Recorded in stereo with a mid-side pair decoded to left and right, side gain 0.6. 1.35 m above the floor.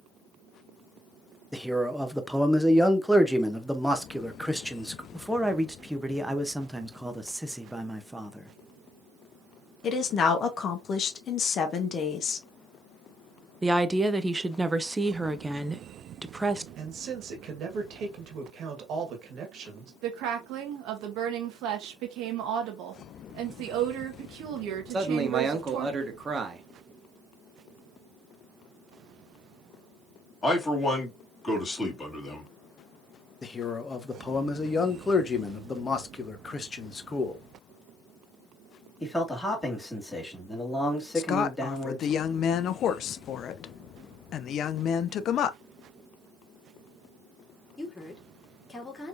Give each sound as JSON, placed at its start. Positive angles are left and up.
{"t": 1.5, "sound": "a man speaking", "azimuth_deg": 0, "distance_m": 0.9}
{"t": 5.1, "sound": "a man speaking", "azimuth_deg": 0, "distance_m": 0.9}
{"t": 9.8, "sound": "a woman speaking", "azimuth_deg": 45, "distance_m": 1.4}
{"t": 13.6, "sound": "a woman speaking", "azimuth_deg": -10, "distance_m": 0.7}
{"t": 16.8, "sound": "a man speaking", "azimuth_deg": -55, "distance_m": 1.7}
{"t": 20.0, "sound": "a woman speaking", "azimuth_deg": -70, "distance_m": 1.2}
{"t": 24.9, "sound": "a man speaking", "azimuth_deg": -35, "distance_m": 1.3}
{"t": 30.4, "sound": "a man speaking", "azimuth_deg": 30, "distance_m": 2.5}
{"t": 33.4, "sound": "a man speaking", "azimuth_deg": 30, "distance_m": 1.1}
{"t": 39.0, "sound": "a man speaking", "azimuth_deg": 10, "distance_m": 2.5}
{"t": 41.1, "sound": "a woman speaking", "azimuth_deg": 55, "distance_m": 0.6}
{"t": 47.8, "sound": "a woman speaking", "azimuth_deg": 20, "distance_m": 2.5}